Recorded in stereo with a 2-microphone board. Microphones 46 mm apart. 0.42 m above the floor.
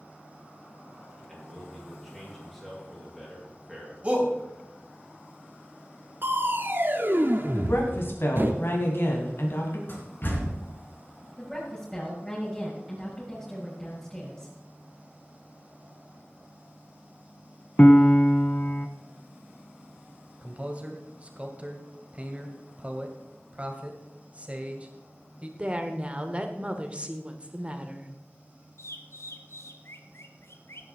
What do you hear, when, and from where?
1.3 s a man speaking: 5° left (ahead or behind), 8 m
4.0 s a shout: 25° right (ahead or behind), 3 m
6.2 s crushing: 45° right (ahead or behind), 1.2 m
7.5 s a woman speaking: 55° left (ahead or behind), 3.5 m
9.9 s a door slam: 55° left (ahead or behind), 4 m
11.4 s a woman speaking: 10° left (ahead or behind), 6 m
17.8 s a piano: 30° left (ahead or behind), 0.8 m
20.4 s a man speaking: 30° right (ahead or behind), 2 m
25.6 s a woman speaking: 25° right (ahead or behind), 1.4 m
28.8 s a bird: 75° left (ahead or behind), 1.2 m